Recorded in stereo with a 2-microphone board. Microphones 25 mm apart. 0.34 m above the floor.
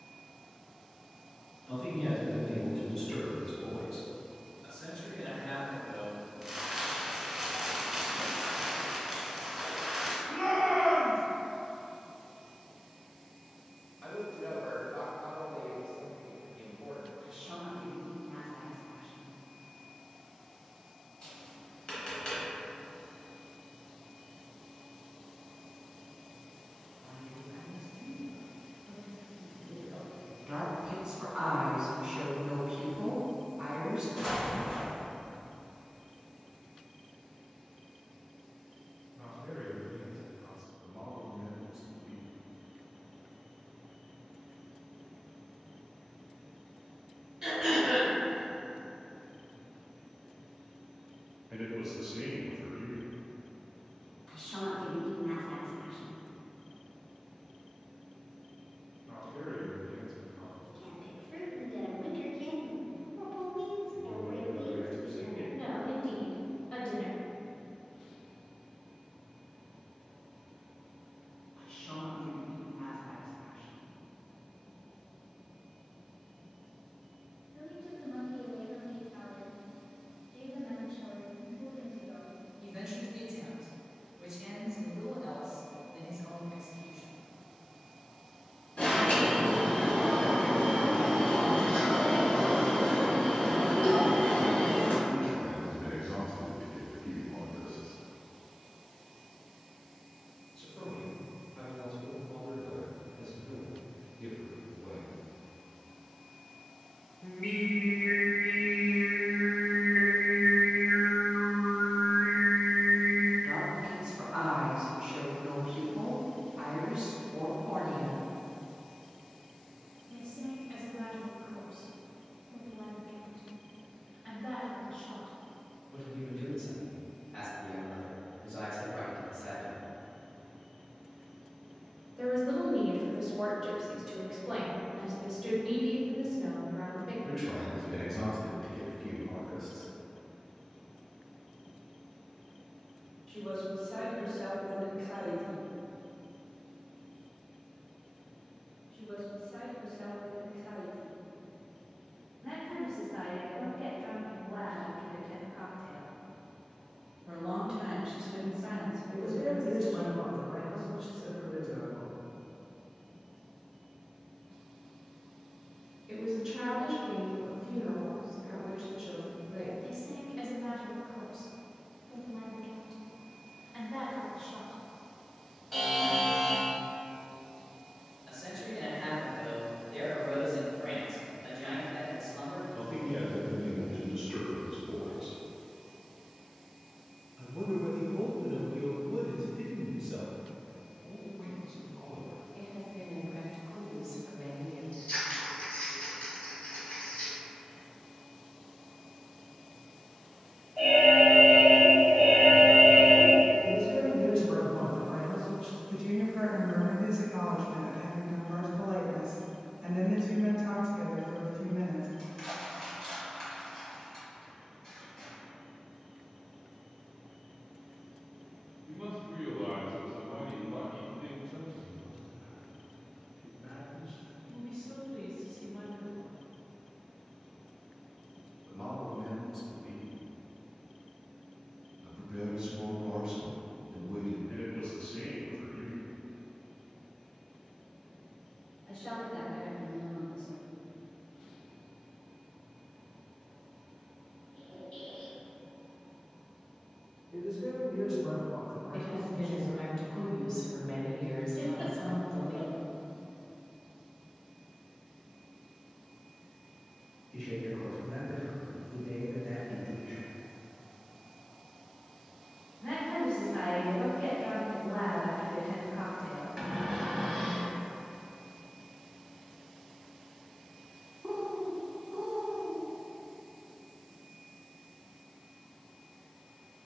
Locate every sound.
1.7 s a man speaking: 15° left (ahead or behind), 1.9 m
4.6 s a man speaking: 40° left (ahead or behind), 1.9 m
6.4 s crumpling: 10° right (ahead or behind), 0.9 m
10.3 s a shout: 40° left (ahead or behind), 1.9 m
14.0 s a woman speaking: 35° left (ahead or behind), 1.2 m
17.2 s a woman speaking: 20° right (ahead or behind), 1.0 m
21.2 s tapping: 40° left (ahead or behind), 1.1 m
27.0 s a man speaking: 30° right (ahead or behind), 0.9 m
30.5 s a woman speaking: 25° right (ahead or behind), 1.0 m
34.2 s an explosion: 5° left (ahead or behind), 2.0 m
39.1 s a man speaking: 5° right (ahead or behind), 1.5 m
40.8 s a man speaking: 15° right (ahead or behind), 1.5 m
47.4 s throat clearing: 15° right (ahead or behind), 1.8 m
51.5 s a man speaking: 5° right (ahead or behind), 0.9 m
54.3 s a woman speaking: 25° left (ahead or behind), 1.0 m
59.0 s a man speaking: 5° left (ahead or behind), 1.4 m
60.6 s a woman speaking: 15° left (ahead or behind), 1.1 m
63.9 s a man speaking: 20° left (ahead or behind), 1.2 m
65.5 s a woman speaking: 45° left (ahead or behind), 1.1 m
71.6 s a woman speaking: 45° left (ahead or behind), 1.1 m
77.5 s a woman speaking: 45° left (ahead or behind), 2.0 m
82.6 s a man speaking: 20° right (ahead or behind), 1.1 m
88.8 s an alarm: 65° left (ahead or behind), 1.2 m
95.1 s a man speaking: 50° left (ahead or behind), 1.6 m
100.5 s a man speaking: 20° left (ahead or behind), 1.3 m
107.2 s singing: 65° left (ahead or behind), 0.7 m
113.4 s a woman speaking: 30° right (ahead or behind), 1.2 m
120.1 s a woman speaking: 45° left (ahead or behind), 1.9 m
125.9 s a man speaking: 30° left (ahead or behind), 1.3 m
132.2 s a woman speaking: 5° right (ahead or behind), 1.2 m
137.2 s a man speaking: 10° left (ahead or behind), 1.0 m
143.3 s a woman speaking: 30° left (ahead or behind), 1.2 m
148.9 s a woman speaking: 40° left (ahead or behind), 1.6 m
152.4 s a woman speaking: 25° left (ahead or behind), 1.9 m
157.3 s a woman speaking: 30° right (ahead or behind), 0.9 m
159.1 s a man speaking: 15° left (ahead or behind), 1.3 m
166.1 s a woman speaking: 20° right (ahead or behind), 1.3 m
169.8 s a woman speaking: 15° left (ahead or behind), 0.9 m
175.7 s a buzzer: 10° left (ahead or behind), 0.5 m
178.3 s a man speaking: 5° left (ahead or behind), 1.6 m
182.7 s a man speaking: 15° right (ahead or behind), 0.9 m
187.4 s a man speaking: centre (ahead or behind), 1.5 m
191.0 s a man speaking: 30° left (ahead or behind), 1.1 m
192.5 s a woman speaking: 5° left (ahead or behind), 1.1 m
194.9 s scissors: 65° left (ahead or behind), 1.1 m
200.8 s an alarm: 15° left (ahead or behind), 1.6 m
203.6 s a man speaking: 35° left (ahead or behind), 1.6 m
205.9 s a woman speaking: 30° right (ahead or behind), 1.2 m
212.2 s crushing: 25° left (ahead or behind), 1.5 m
218.8 s a man speaking: 10° right (ahead or behind), 1.8 m
221.4 s a man speaking: 20° left (ahead or behind), 0.8 m
224.4 s a woman speaking: 25° left (ahead or behind), 1.1 m
228.7 s a man speaking: 15° left (ahead or behind), 1.5 m
232.0 s a man speaking: 30° right (ahead or behind), 1.1 m
234.5 s a man speaking: 60° left (ahead or behind), 1.8 m
238.9 s a woman speaking: 45° left (ahead or behind), 1.5 m
244.5 s a squeak: 40° left (ahead or behind), 1.2 m
247.3 s a man speaking: 5° right (ahead or behind), 1.5 m
248.9 s a woman speaking: 25° left (ahead or behind), 1.0 m
251.6 s a giggle: 55° left (ahead or behind), 0.8 m
257.3 s a man speaking: 25° left (ahead or behind), 1.6 m
262.8 s a woman speaking: 55° left (ahead or behind), 1.8 m
266.6 s a cupboard door: centre (ahead or behind), 0.9 m
271.2 s a bird: 35° right (ahead or behind), 0.7 m